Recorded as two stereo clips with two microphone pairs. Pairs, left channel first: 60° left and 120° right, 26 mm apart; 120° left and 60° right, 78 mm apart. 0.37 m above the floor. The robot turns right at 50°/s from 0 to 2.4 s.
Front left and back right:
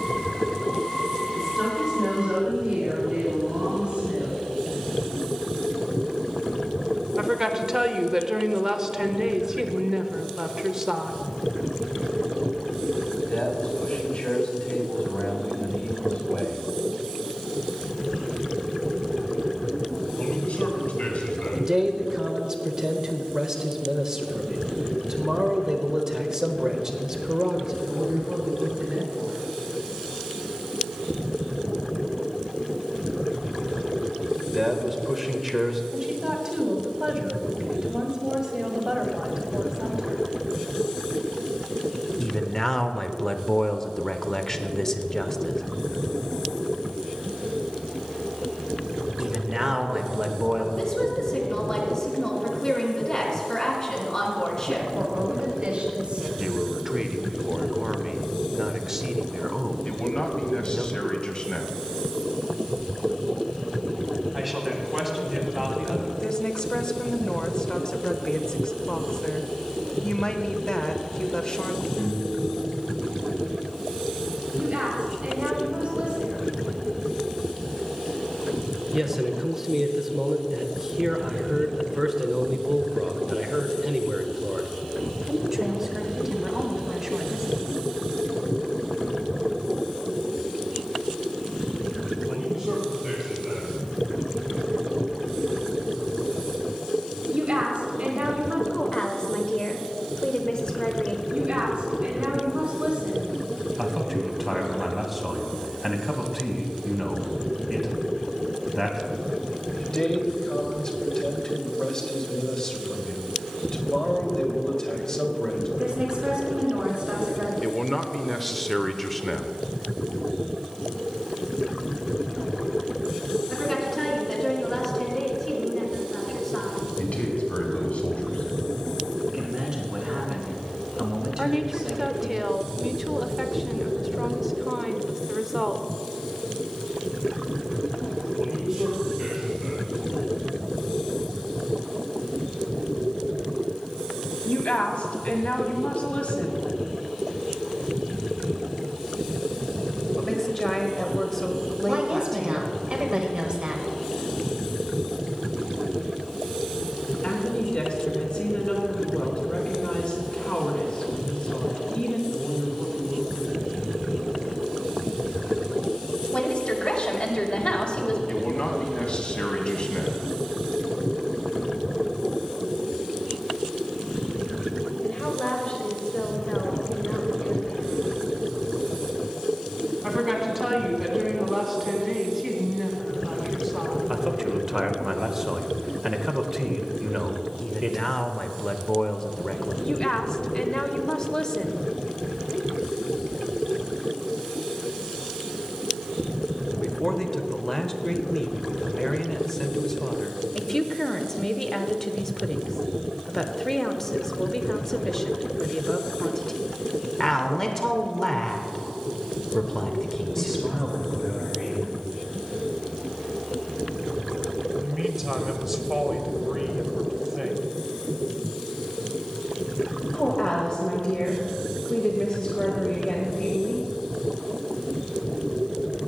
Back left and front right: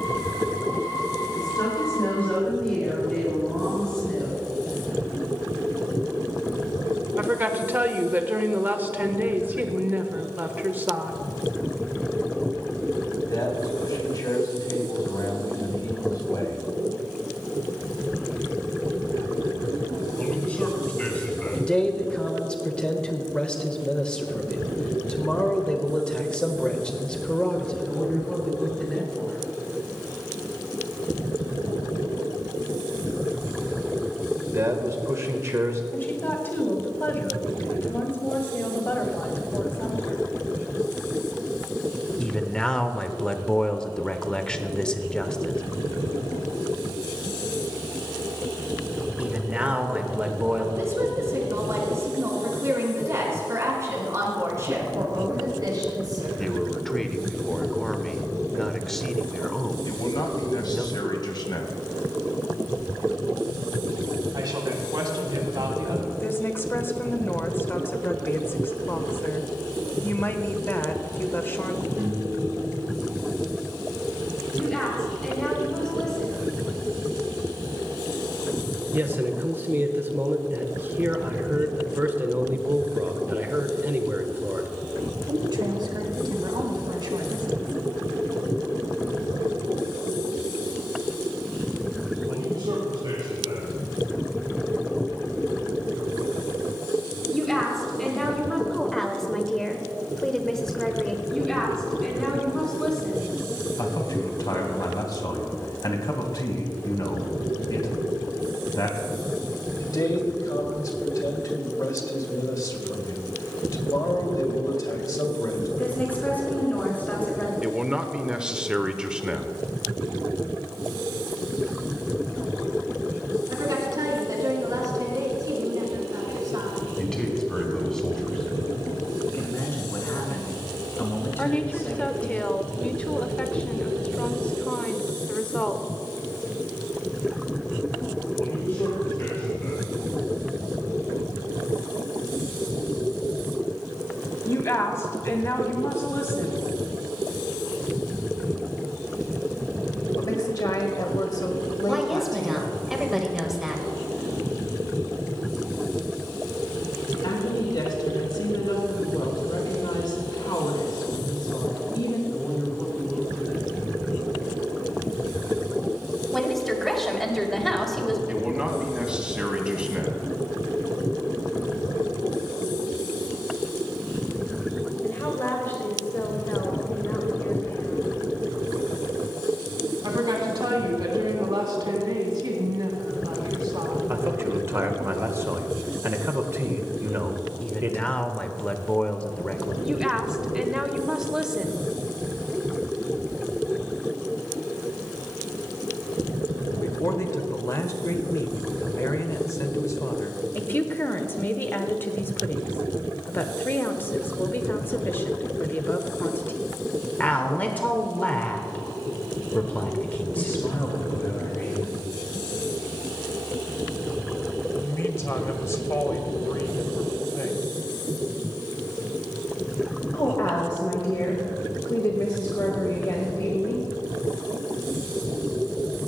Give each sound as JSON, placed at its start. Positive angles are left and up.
{"t": 1.4, "sound": "a woman speaking", "azimuth_deg": 150, "distance_m": 5.5}
{"t": 7.2, "sound": "a woman speaking", "azimuth_deg": -85, "distance_m": 1.1}
{"t": 13.3, "sound": "a man speaking", "azimuth_deg": 95, "distance_m": 3.0}
{"t": 20.2, "sound": "a man speaking", "azimuth_deg": 50, "distance_m": 3.5}
{"t": 21.6, "sound": "a man speaking", "azimuth_deg": -170, "distance_m": 1.2}
{"t": 27.9, "sound": "a man speaking", "azimuth_deg": -155, "distance_m": 5.5}
{"t": 34.5, "sound": "a man speaking", "azimuth_deg": -45, "distance_m": 1.3}
{"t": 35.9, "sound": "a woman speaking", "azimuth_deg": 180, "distance_m": 2.5}
{"t": 42.2, "sound": "a man speaking", "azimuth_deg": 60, "distance_m": 0.8}
{"t": 49.2, "sound": "a man speaking", "azimuth_deg": -100, "distance_m": 1.3}
{"t": 50.8, "sound": "a woman speaking", "azimuth_deg": -10, "distance_m": 4.0}
{"t": 55.0, "sound": "a woman speaking", "azimuth_deg": -85, "distance_m": 4.0}
{"t": 56.4, "sound": "a man speaking", "azimuth_deg": -160, "distance_m": 0.9}
{"t": 59.9, "sound": "a man speaking", "azimuth_deg": 105, "distance_m": 1.7}
{"t": 64.3, "sound": "a man speaking", "azimuth_deg": -40, "distance_m": 2.5}
{"t": 66.2, "sound": "a woman speaking", "azimuth_deg": 80, "distance_m": 1.1}
{"t": 72.0, "sound": "a piano", "azimuth_deg": 0, "distance_m": 5.5}
{"t": 74.5, "sound": "a woman speaking", "azimuth_deg": -160, "distance_m": 5.0}
{"t": 78.9, "sound": "a man speaking", "azimuth_deg": -65, "distance_m": 1.1}
{"t": 85.3, "sound": "a woman speaking", "azimuth_deg": -50, "distance_m": 2.5}
{"t": 92.3, "sound": "a man speaking", "azimuth_deg": -50, "distance_m": 3.5}
{"t": 97.3, "sound": "a woman speaking", "azimuth_deg": -155, "distance_m": 4.0}
{"t": 98.7, "sound": "a woman speaking", "azimuth_deg": 40, "distance_m": 1.0}
{"t": 101.3, "sound": "a woman speaking", "azimuth_deg": -155, "distance_m": 4.0}
{"t": 103.8, "sound": "a man speaking", "azimuth_deg": 150, "distance_m": 2.0}
{"t": 109.8, "sound": "a man speaking", "azimuth_deg": 110, "distance_m": 2.0}
{"t": 115.8, "sound": "a woman speaking", "azimuth_deg": -170, "distance_m": 4.5}
{"t": 117.6, "sound": "a man speaking", "azimuth_deg": -10, "distance_m": 0.8}
{"t": 123.5, "sound": "a woman speaking", "azimuth_deg": -25, "distance_m": 4.0}
{"t": 127.0, "sound": "a man speaking", "azimuth_deg": 40, "distance_m": 4.0}
{"t": 129.2, "sound": "a man speaking", "azimuth_deg": 180, "distance_m": 4.0}
{"t": 131.4, "sound": "a woman speaking", "azimuth_deg": 165, "distance_m": 0.8}
{"t": 138.4, "sound": "a man speaking", "azimuth_deg": 175, "distance_m": 3.0}
{"t": 144.5, "sound": "a woman speaking", "azimuth_deg": 70, "distance_m": 2.5}
{"t": 150.2, "sound": "a woman speaking", "azimuth_deg": 130, "distance_m": 1.5}
{"t": 151.9, "sound": "a woman speaking", "azimuth_deg": -145, "distance_m": 1.5}
{"t": 157.2, "sound": "a woman speaking", "azimuth_deg": 100, "distance_m": 4.0}
{"t": 162.3, "sound": "a man speaking", "azimuth_deg": 180, "distance_m": 2.5}
{"t": 166.3, "sound": "a woman speaking", "azimuth_deg": 35, "distance_m": 2.0}
{"t": 168.3, "sound": "a man speaking", "azimuth_deg": 15, "distance_m": 2.0}
{"t": 175.0, "sound": "a woman speaking", "azimuth_deg": 75, "distance_m": 1.8}
{"t": 180.0, "sound": "a woman speaking", "azimuth_deg": -40, "distance_m": 3.0}
{"t": 184.1, "sound": "a man speaking", "azimuth_deg": -65, "distance_m": 1.2}
{"t": 187.6, "sound": "a man speaking", "azimuth_deg": 65, "distance_m": 0.9}
{"t": 189.8, "sound": "a woman speaking", "azimuth_deg": 15, "distance_m": 1.0}
{"t": 196.7, "sound": "a man speaking", "azimuth_deg": 120, "distance_m": 1.1}
{"t": 200.6, "sound": "a woman speaking", "azimuth_deg": 110, "distance_m": 1.0}
{"t": 207.2, "sound": "a man speaking", "azimuth_deg": 90, "distance_m": 0.9}
{"t": 210.4, "sound": "a man speaking", "azimuth_deg": 160, "distance_m": 1.6}
{"t": 214.7, "sound": "a man speaking", "azimuth_deg": 165, "distance_m": 1.4}
{"t": 220.1, "sound": "a woman speaking", "azimuth_deg": 95, "distance_m": 1.7}